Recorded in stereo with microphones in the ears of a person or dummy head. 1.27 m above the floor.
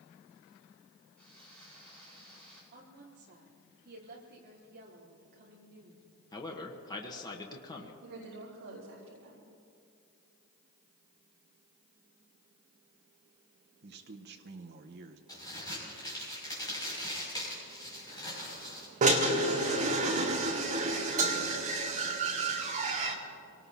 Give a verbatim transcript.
On one side, he had left the earth yellow, coming noon. However, I decided to come here. We heard the door close after them. We stood straining our ears.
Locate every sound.
1.2 s sawing: centre (ahead or behind), 6.5 m
2.7 s a woman speaking: 55° right (ahead or behind), 3.5 m
6.3 s a man speaking: 30° left (ahead or behind), 1.1 m
8.0 s a woman speaking: 80° right, 4 m
13.8 s a man speaking: 55° right (ahead or behind), 1.0 m
15.3 s a crack: 15° left (ahead or behind), 6.5 m
19.0 s a drill: 45° right (ahead or behind), 1.7 m